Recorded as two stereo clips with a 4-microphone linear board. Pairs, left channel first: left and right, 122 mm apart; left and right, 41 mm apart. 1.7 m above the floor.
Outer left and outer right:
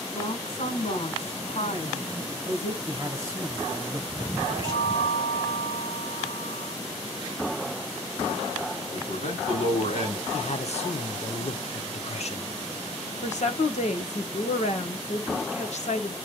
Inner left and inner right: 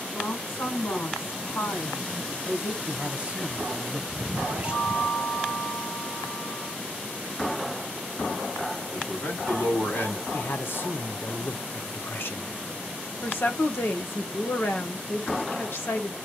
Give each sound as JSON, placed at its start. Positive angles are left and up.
{"t": 0.1, "sound": "a woman speaking", "side_deg": 80, "distance_m": 4.0}
{"t": 2.9, "sound": "a man speaking", "side_deg": -25, "distance_m": 1.1}
{"t": 4.5, "sound": "a chime", "side_deg": 75, "distance_m": 3.5}
{"t": 8.9, "sound": "a man speaking", "side_deg": 85, "distance_m": 4.0}
{"t": 10.3, "sound": "a man speaking", "side_deg": 65, "distance_m": 0.9}
{"t": 13.2, "sound": "a woman speaking", "side_deg": 70, "distance_m": 1.2}